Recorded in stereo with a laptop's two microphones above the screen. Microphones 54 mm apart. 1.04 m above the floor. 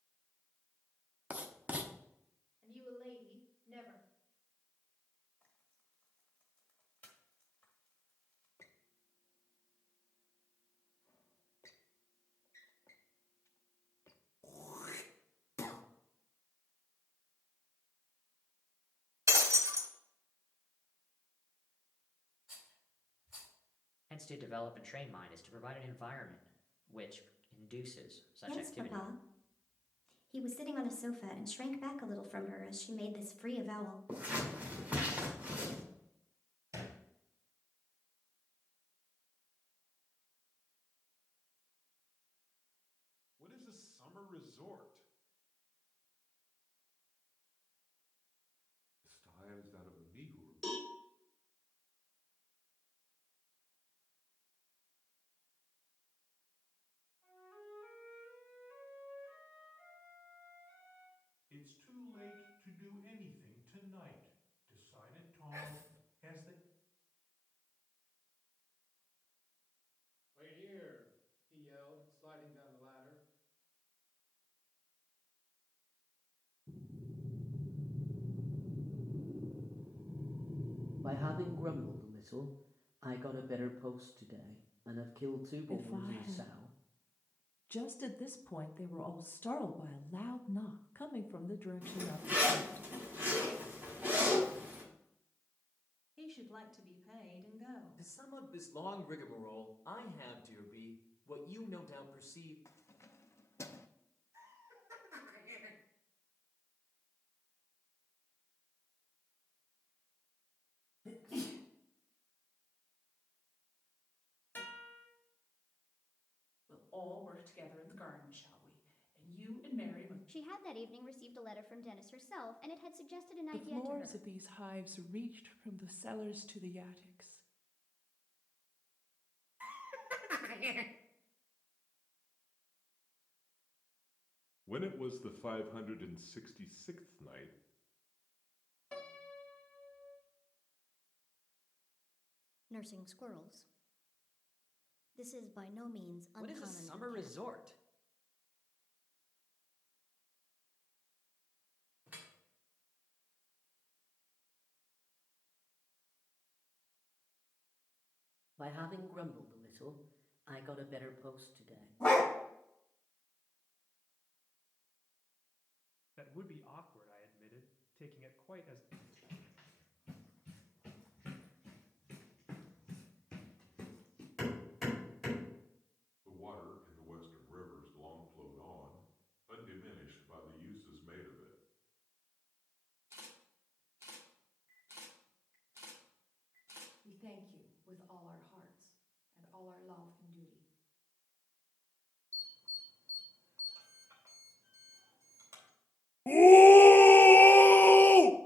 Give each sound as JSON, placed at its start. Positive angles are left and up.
{"t": 1.3, "sound": "writing", "side_deg": -30, "distance_m": 0.8}
{"t": 2.6, "sound": "a woman speaking", "side_deg": -10, "distance_m": 3.0}
{"t": 5.4, "sound": "frying", "side_deg": 25, "distance_m": 1.4}
{"t": 8.6, "sound": "a squeak", "side_deg": 60, "distance_m": 0.9}
{"t": 14.4, "sound": "throat clearing", "side_deg": 55, "distance_m": 0.9}
{"t": 19.3, "sound": "breaking glass", "side_deg": -70, "distance_m": 2.0}
{"t": 22.5, "sound": "a rattle", "side_deg": -5, "distance_m": 4.5}
{"t": 24.1, "sound": "a man speaking", "side_deg": 10, "distance_m": 1.0}
{"t": 28.5, "sound": "a woman speaking", "side_deg": 10, "distance_m": 1.0}
{"t": 34.1, "sound": "scissors", "side_deg": -30, "distance_m": 2.0}
{"t": 36.7, "sound": "a thud", "side_deg": -70, "distance_m": 2.5}
{"t": 43.4, "sound": "a man speaking", "side_deg": -10, "distance_m": 1.1}
{"t": 49.0, "sound": "a man speaking", "side_deg": -30, "distance_m": 1.2}
{"t": 50.6, "sound": "a cowbell", "side_deg": 10, "distance_m": 2.5}
{"t": 57.2, "sound": "a flute", "side_deg": 5, "distance_m": 5.5}
{"t": 61.5, "sound": "a man speaking", "side_deg": -30, "distance_m": 4.0}
{"t": 65.5, "sound": "whispering", "side_deg": -65, "distance_m": 1.8}
{"t": 70.3, "sound": "a man speaking", "side_deg": -5, "distance_m": 3.0}
{"t": 76.7, "sound": "breathing", "side_deg": -35, "distance_m": 0.5}
{"t": 81.0, "sound": "a man speaking", "side_deg": -70, "distance_m": 0.6}
{"t": 85.7, "sound": "a woman speaking", "side_deg": 35, "distance_m": 0.8}
{"t": 91.8, "sound": "a zipper", "side_deg": -30, "distance_m": 3.0}
{"t": 96.2, "sound": "a woman speaking", "side_deg": -5, "distance_m": 2.0}
{"t": 98.0, "sound": "a man speaking", "side_deg": 55, "distance_m": 1.2}
{"t": 102.7, "sound": "keys jangling", "side_deg": 55, "distance_m": 0.6}
{"t": 104.3, "sound": "laughter", "side_deg": -65, "distance_m": 2.5}
{"t": 111.0, "sound": "a sneeze", "side_deg": 5, "distance_m": 1.6}
{"t": 114.5, "sound": "a guitar", "side_deg": 35, "distance_m": 1.9}
{"t": 116.7, "sound": "a woman speaking", "side_deg": 30, "distance_m": 2.5}
{"t": 120.3, "sound": "a woman speaking", "side_deg": 10, "distance_m": 0.6}
{"t": 123.5, "sound": "a woman speaking", "side_deg": -30, "distance_m": 0.9}
{"t": 129.6, "sound": "laughter", "side_deg": -30, "distance_m": 0.6}
{"t": 134.7, "sound": "a man speaking", "side_deg": 25, "distance_m": 0.8}
{"t": 138.9, "sound": "a piano", "side_deg": 20, "distance_m": 1.6}
{"t": 142.7, "sound": "a woman speaking", "side_deg": 0, "distance_m": 0.6}
{"t": 146.4, "sound": "a man speaking", "side_deg": -15, "distance_m": 1.0}
{"t": 152.1, "sound": "dripping", "side_deg": -30, "distance_m": 1.6}
{"t": 158.6, "sound": "a man speaking", "side_deg": -35, "distance_m": 1.3}
{"t": 162.0, "sound": "a dog barking", "side_deg": 20, "distance_m": 2.0}
{"t": 166.2, "sound": "a man speaking", "side_deg": 25, "distance_m": 0.8}
{"t": 168.9, "sound": "running footsteps", "side_deg": 5, "distance_m": 5.0}
{"t": 174.4, "sound": "hammering", "side_deg": 0, "distance_m": 4.5}
{"t": 176.2, "sound": "a man speaking", "side_deg": -20, "distance_m": 4.0}
{"t": 183.1, "sound": "a camera shutter", "side_deg": -50, "distance_m": 2.0}
{"t": 187.0, "sound": "a woman speaking", "side_deg": -25, "distance_m": 1.8}
{"t": 192.3, "sound": "an alarm", "side_deg": -60, "distance_m": 2.5}
{"t": 196.3, "sound": "a scream", "side_deg": 35, "distance_m": 0.7}